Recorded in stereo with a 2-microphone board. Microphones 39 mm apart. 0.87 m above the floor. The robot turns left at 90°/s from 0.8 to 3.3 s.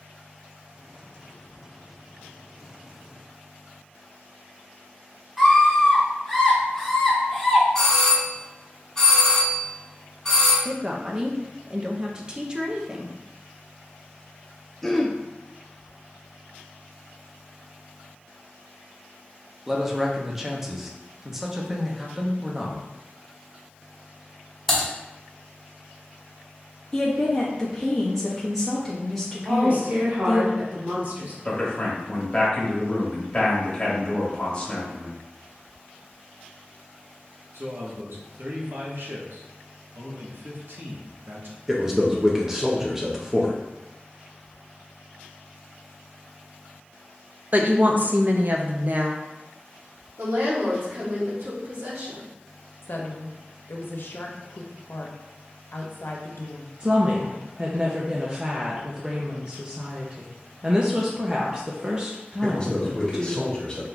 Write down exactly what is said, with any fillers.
Good girl, honey. And don't have to teach her anything. Let us reckon the chances. Can such a thing happen or not? He had been at the pains of consulting Mister Perry. Paul stared hard at the monsters. Doctor Frank went back into the room and banged the cabin door upon snapping it. So of those thirty-five ships, only fifteen. That's it was those wicked soldiers at the fort. But you won't see many of them now. The landlords come in and took possession. Suddenly, there was a sharp quick bark outside the door. Slumming had never been a fad with Raymond's society, and this was perhaps the first time. It was those wicked soldiers at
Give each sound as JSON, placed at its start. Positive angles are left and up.
{"t": 5.4, "sound": "a scream", "side_deg": -5, "distance_m": 1.9}
{"t": 7.8, "sound": "a doorbell", "side_deg": 10, "distance_m": 1.7}
{"t": 10.7, "sound": "a woman speaking", "side_deg": -20, "distance_m": 0.6}
{"t": 14.8, "sound": "throat clearing", "side_deg": 10, "distance_m": 0.5}
{"t": 19.7, "sound": "a man speaking", "side_deg": -10, "distance_m": 0.8}
{"t": 24.7, "sound": "typing on a keyboard", "side_deg": 10, "distance_m": 1.9}
{"t": 26.9, "sound": "a woman speaking", "side_deg": 10, "distance_m": 1.2}
{"t": 29.4, "sound": "a woman speaking", "side_deg": -45, "distance_m": 1.7}
{"t": 31.4, "sound": "a man speaking", "side_deg": 30, "distance_m": 1.5}
{"t": 37.5, "sound": "a man speaking", "side_deg": -60, "distance_m": 0.9}
{"t": 41.7, "sound": "a man speaking", "side_deg": -10, "distance_m": 0.6}
{"t": 47.5, "sound": "a woman speaking", "side_deg": -45, "distance_m": 0.5}
{"t": 50.2, "sound": "a woman speaking", "side_deg": -70, "distance_m": 2.0}
{"t": 52.8, "sound": "a woman speaking", "side_deg": 65, "distance_m": 0.7}
{"t": 56.8, "sound": "a woman speaking", "side_deg": -30, "distance_m": 0.5}
{"t": 62.4, "sound": "a man speaking", "side_deg": 20, "distance_m": 1.9}